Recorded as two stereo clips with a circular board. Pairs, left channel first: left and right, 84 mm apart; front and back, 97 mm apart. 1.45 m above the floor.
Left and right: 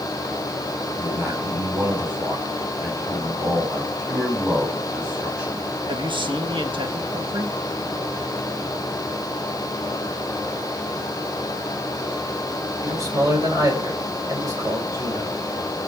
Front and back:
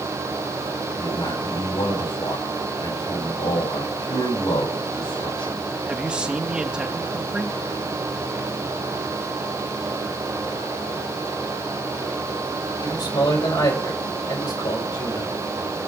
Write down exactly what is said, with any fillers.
wonderful and kind of all like pure love of destruction. Have you seen the intent of Humphrey? He was smaller than Ivory, and was called Judah.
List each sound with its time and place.
1.0 s a man speaking: 25° right, 7.5 m
5.9 s a man speaking: 100° right, 2.0 m
12.8 s a man speaking: 40° right, 6 m